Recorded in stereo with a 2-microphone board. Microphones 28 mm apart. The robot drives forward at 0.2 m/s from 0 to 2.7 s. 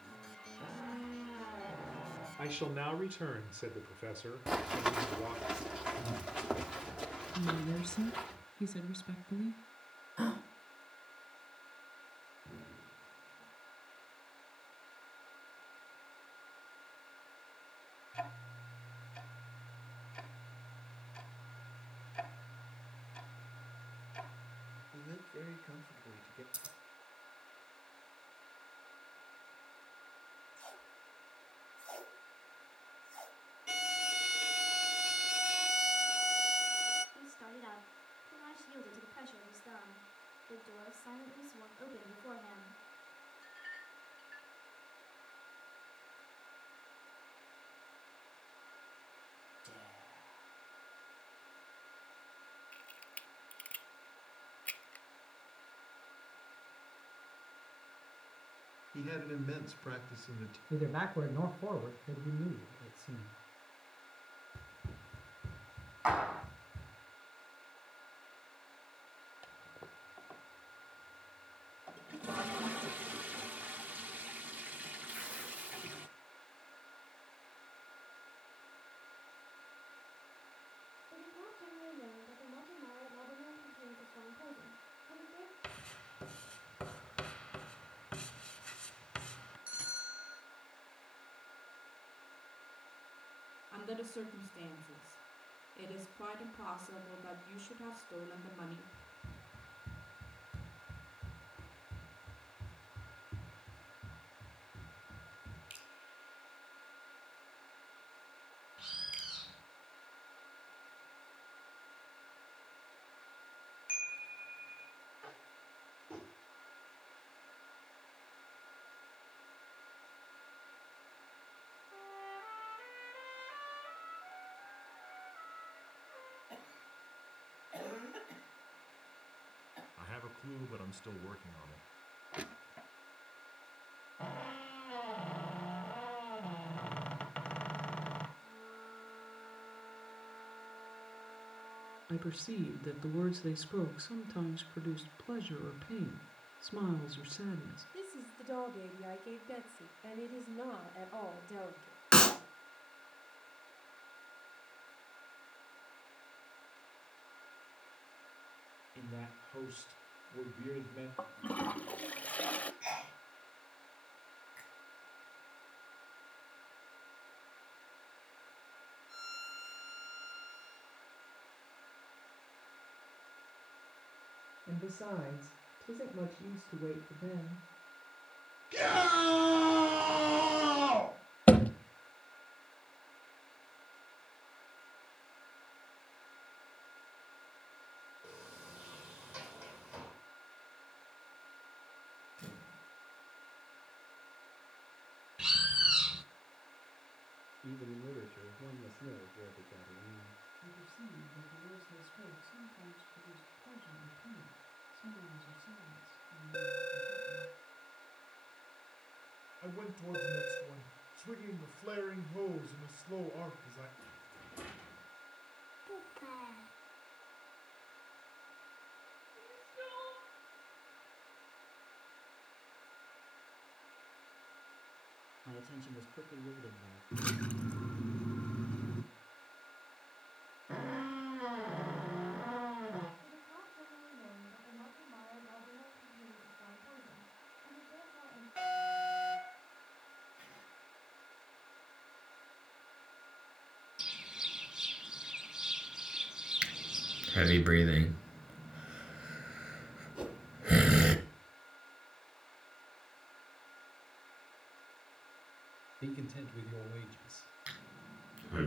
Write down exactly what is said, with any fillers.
I shall now return, said the professor, changing the water. No mercy, he said respectfully. Very comfortably to get. He started up. The latch yielded to the pressure of his thumb. The door silently swung open before him. He had an immense practice in the... T- Neither backward nor forward could he move, it seemed. It is not generally known that the multi-mile labyrinth contains a strong poison. And the third... Under the circumstances, it is quite impossible that you should have stolen the money. I have a clue, but I'm still working on it. I perceived that the words they spoke sometimes produced pleasure or pain, smiles or sadness. This is the doll baby I gave Betsy, and it is not at all delicate. In that host were weird men. And besides, 'tisn't much use to wait for them. Even in literature, one must know where they got around. I perceive that the words they spoke sometimes produced pleasure or pain, smiles or sadness. I went towards the next one, swinging the flaring hose in a slow arc as I... Papa. My attention was quickly riveted now. Heavy breathing. Be content with your wages.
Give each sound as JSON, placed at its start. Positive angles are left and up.
{"t": 0.6, "sound": "a squeak", "side_deg": -45, "distance_m": 3.5}
{"t": 2.4, "sound": "a man speaking", "side_deg": -60, "distance_m": 2.0}
{"t": 4.5, "sound": "running footsteps", "side_deg": -15, "distance_m": 0.5}
{"t": 7.3, "sound": "a woman speaking", "side_deg": 25, "distance_m": 1.1}
{"t": 10.2, "sound": "a gasp", "side_deg": -75, "distance_m": 2.5}
{"t": 12.4, "sound": "an explosion", "side_deg": -50, "distance_m": 7.0}
{"t": 18.1, "sound": "ticking", "side_deg": 20, "distance_m": 2.5}
{"t": 24.9, "sound": "a man speaking", "side_deg": -55, "distance_m": 1.8}
{"t": 26.5, "sound": "scissors", "side_deg": -50, "distance_m": 2.0}
{"t": 30.6, "sound": "tape being pulled", "side_deg": 25, "distance_m": 2.5}
{"t": 33.7, "sound": "a violin", "side_deg": -25, "distance_m": 0.9}
{"t": 37.1, "sound": "a woman speaking", "side_deg": -10, "distance_m": 1.9}
{"t": 43.4, "sound": "a clink", "side_deg": -30, "distance_m": 1.7}
{"t": 49.6, "sound": "whispering", "side_deg": -70, "distance_m": 5.0}
{"t": 52.7, "sound": "a camera shutter", "side_deg": 55, "distance_m": 0.6}
{"t": 58.9, "sound": "a man speaking", "side_deg": -25, "distance_m": 1.8}
{"t": 60.7, "sound": "a man speaking", "side_deg": -30, "distance_m": 1.1}
{"t": 64.5, "sound": "running footsteps", "side_deg": -85, "distance_m": 0.8}
{"t": 66.0, "sound": "a clap", "side_deg": -60, "distance_m": 5.0}
{"t": 69.4, "sound": "a toilet flushing", "side_deg": -70, "distance_m": 1.0}
{"t": 75.1, "sound": "tearing paper", "side_deg": -60, "distance_m": 7.5}
{"t": 81.1, "sound": "a woman speaking", "side_deg": -70, "distance_m": 2.5}
{"t": 85.6, "sound": "writing", "side_deg": 25, "distance_m": 1.0}
{"t": 89.7, "sound": "a bell", "side_deg": -60, "distance_m": 6.5}
{"t": 93.7, "sound": "a woman speaking", "side_deg": -10, "distance_m": 4.5}
{"t": 98.9, "sound": "running footsteps", "side_deg": -55, "distance_m": 4.0}
{"t": 105.7, "sound": "dripping", "side_deg": -65, "distance_m": 3.5}
{"t": 108.8, "sound": "a bird", "side_deg": -30, "distance_m": 1.5}
{"t": 113.9, "sound": "a chime", "side_deg": -65, "distance_m": 5.0}
{"t": 115.2, "sound": "tapping", "side_deg": -85, "distance_m": 5.5}
{"t": 121.9, "sound": "a trumpet", "side_deg": -80, "distance_m": 4.5}
{"t": 126.5, "sound": "a cough", "side_deg": -55, "distance_m": 3.0}
{"t": 130.0, "sound": "a man speaking", "side_deg": -10, "distance_m": 1.2}
{"t": 132.3, "sound": "crushing", "side_deg": -50, "distance_m": 0.7}
{"t": 134.2, "sound": "a squeak", "side_deg": 35, "distance_m": 1.4}
{"t": 138.4, "sound": "a flute", "side_deg": -85, "distance_m": 6.0}
{"t": 142.1, "sound": "a woman speaking", "side_deg": -40, "distance_m": 1.5}
{"t": 147.9, "sound": "a woman speaking", "side_deg": -10, "distance_m": 3.0}
{"t": 152.1, "sound": "a clap", "side_deg": 25, "distance_m": 1.5}
{"t": 158.9, "sound": "a man speaking", "side_deg": -60, "distance_m": 3.0}
{"t": 161.2, "sound": "a toilet flushing", "side_deg": 55, "distance_m": 0.6}
{"t": 162.8, "sound": "a sneeze", "side_deg": -40, "distance_m": 4.0}
{"t": 164.6, "sound": "a finger snap", "side_deg": -65, "distance_m": 8.0}
{"t": 169.1, "sound": "a violin", "side_deg": 0, "distance_m": 1.3}
{"t": 174.7, "sound": "a woman speaking", "side_deg": -65, "distance_m": 2.0}
{"t": 178.7, "sound": "a scream", "side_deg": -45, "distance_m": 3.0}
{"t": 181.5, "sound": "a thud", "side_deg": 50, "distance_m": 0.8}
{"t": 188.2, "sound": "a sliding door", "side_deg": -75, "distance_m": 3.0}
{"t": 192.4, "sound": "a camera shutter", "side_deg": 20, "distance_m": 1.8}
{"t": 195.4, "sound": "a bird", "side_deg": -30, "distance_m": 0.7}
{"t": 197.6, "sound": "a man speaking", "side_deg": 5, "distance_m": 1.5}
{"t": 200.6, "sound": "a woman speaking", "side_deg": -65, "distance_m": 5.5}
{"t": 206.5, "sound": "a phone ringing", "side_deg": 35, "distance_m": 0.8}
{"t": 209.6, "sound": "a man speaking", "side_deg": -55, "distance_m": 2.5}
{"t": 214.0, "sound": "a rattle", "side_deg": -65, "distance_m": 4.0}
{"t": 215.9, "sound": "a child speaking", "side_deg": 0, "distance_m": 1.1}
{"t": 219.3, "sound": "crying", "side_deg": -75, "distance_m": 8.5}
{"t": 225.4, "sound": "a man speaking", "side_deg": -20, "distance_m": 1.3}
{"t": 227.1, "sound": "a splash", "side_deg": 40, "distance_m": 1.2}
{"t": 230.7, "sound": "a squeak", "side_deg": -50, "distance_m": 2.5}
{"t": 233.2, "sound": "a woman speaking", "side_deg": -75, "distance_m": 7.5}
{"t": 238.6, "sound": "an alarm", "side_deg": -50, "distance_m": 4.0}
{"t": 240.4, "sound": "writing", "side_deg": -55, "distance_m": 8.0}
{"t": 244.0, "sound": "a bird", "side_deg": -30, "distance_m": 0.9}
{"t": 246.6, "sound": "breathing", "side_deg": -45, "distance_m": 1.4}
{"t": 250.2, "sound": "a whoosh", "side_deg": -50, "distance_m": 1.3}
{"t": 256.0, "sound": "a man speaking", "side_deg": 15, "distance_m": 2.5}
{"t": 257.7, "sound": "breathing", "side_deg": -60, "distance_m": 5.5}